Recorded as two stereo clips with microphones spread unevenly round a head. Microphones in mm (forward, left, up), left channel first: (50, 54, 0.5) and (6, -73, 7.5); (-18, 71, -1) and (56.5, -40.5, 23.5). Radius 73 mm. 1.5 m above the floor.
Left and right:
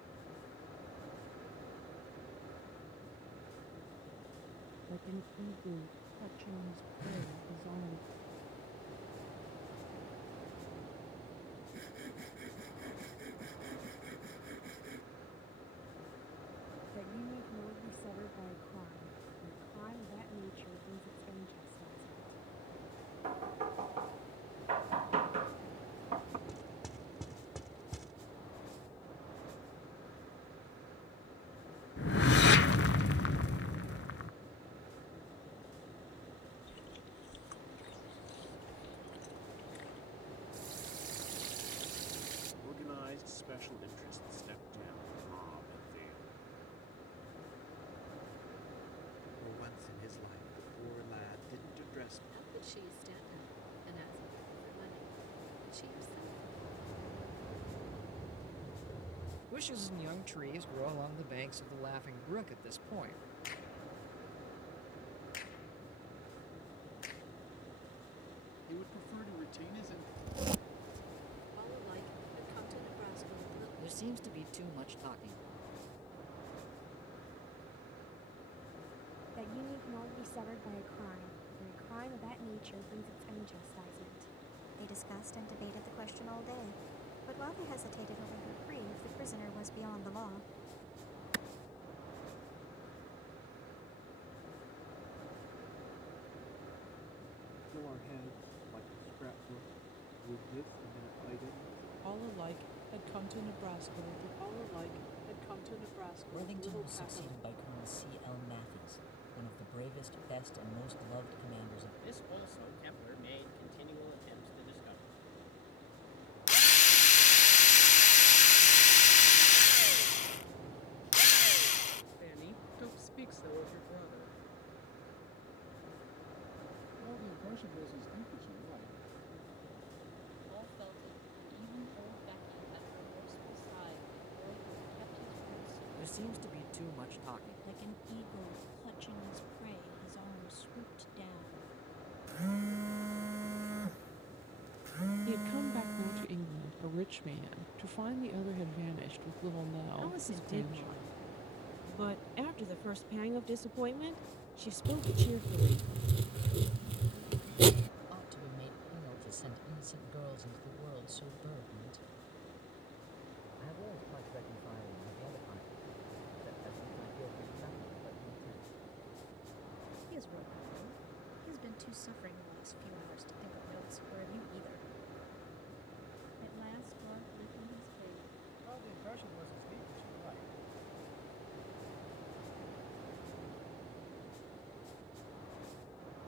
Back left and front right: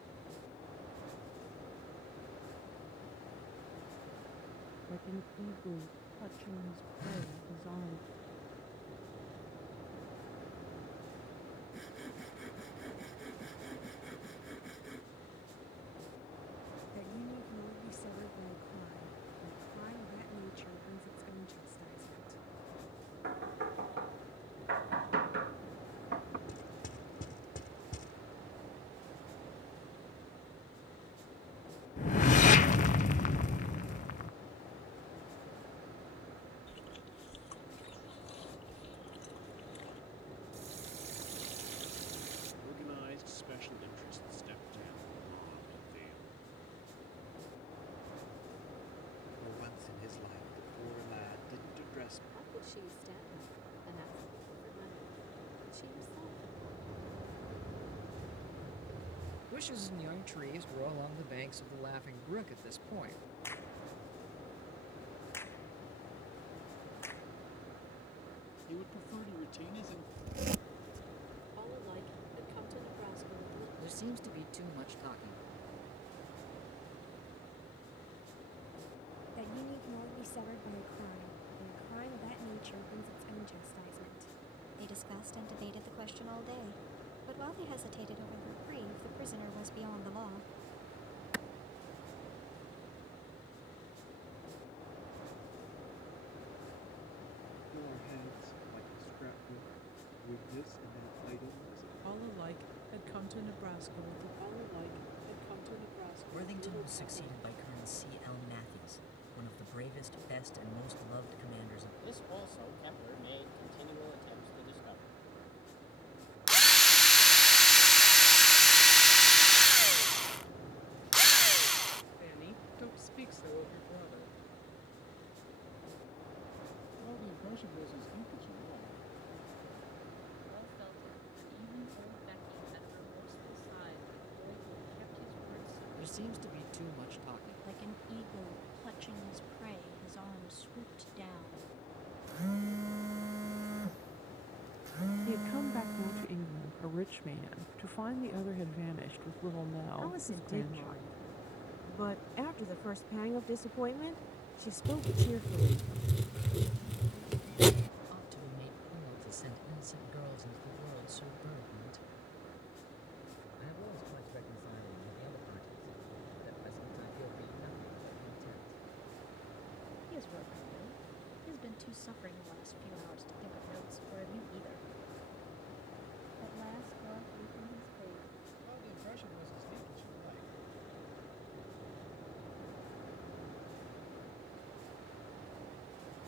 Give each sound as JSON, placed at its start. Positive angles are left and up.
{"t": 4.9, "sound": "a woman speaking", "azimuth_deg": -145}
{"t": 7.0, "sound": "a phone buzzing", "azimuth_deg": 110}
{"t": 11.7, "sound": "sawing", "azimuth_deg": -145}
{"t": 16.9, "sound": "a woman speaking", "azimuth_deg": 150}
{"t": 23.2, "sound": "knocking", "azimuth_deg": -70}
{"t": 26.5, "sound": "knocking", "azimuth_deg": 165}
{"t": 32.0, "sound": "a whoosh", "azimuth_deg": 90}
{"t": 36.7, "sound": "chewing", "azimuth_deg": 80}
{"t": 40.5, "sound": "a running tap", "azimuth_deg": -95}
{"t": 42.6, "sound": "a man speaking", "azimuth_deg": -40}
{"t": 49.4, "sound": "a man speaking", "azimuth_deg": 100}
{"t": 52.3, "sound": "a woman speaking", "azimuth_deg": -130}
{"t": 56.6, "sound": "a sliding door", "azimuth_deg": 5}
{"t": 59.5, "sound": "a man speaking", "azimuth_deg": -80}
{"t": 63.4, "sound": "a crack", "azimuth_deg": 50}
{"t": 68.7, "sound": "a man speaking", "azimuth_deg": 80}
{"t": 70.2, "sound": "a zipper", "azimuth_deg": -55}
{"t": 71.6, "sound": "a woman speaking", "azimuth_deg": -105}
{"t": 73.8, "sound": "a man speaking", "azimuth_deg": -75}
{"t": 79.4, "sound": "a woman speaking", "azimuth_deg": 165}
{"t": 84.8, "sound": "a woman speaking", "azimuth_deg": 0}
{"t": 91.3, "sound": "a clap", "azimuth_deg": -135}
{"t": 97.6, "sound": "a man speaking", "azimuth_deg": 150}
{"t": 102.0, "sound": "a woman speaking", "azimuth_deg": -60}
{"t": 104.4, "sound": "a woman speaking", "azimuth_deg": -25}
{"t": 106.3, "sound": "a man speaking", "azimuth_deg": 130}
{"t": 112.0, "sound": "a man speaking", "azimuth_deg": 65}
{"t": 116.5, "sound": "a drill", "azimuth_deg": 35}
{"t": 122.2, "sound": "a woman speaking", "azimuth_deg": 100}
{"t": 127.0, "sound": "a man speaking", "azimuth_deg": -175}
{"t": 130.5, "sound": "a woman speaking", "azimuth_deg": -60}
{"t": 135.9, "sound": "a man speaking", "azimuth_deg": -35}
{"t": 137.7, "sound": "a woman speaking", "azimuth_deg": 25}
{"t": 142.3, "sound": "a phone buzzing", "azimuth_deg": -60}
{"t": 145.3, "sound": "a woman speaking", "azimuth_deg": -160}
{"t": 150.0, "sound": "a woman speaking", "azimuth_deg": -160}
{"t": 154.8, "sound": "writing", "azimuth_deg": -130}
{"t": 158.1, "sound": "a woman speaking", "azimuth_deg": -60}
{"t": 163.6, "sound": "a man speaking", "azimuth_deg": 150}
{"t": 170.1, "sound": "a woman speaking", "azimuth_deg": -150}
{"t": 176.4, "sound": "a woman speaking", "azimuth_deg": -125}
{"t": 178.6, "sound": "a man speaking", "azimuth_deg": -35}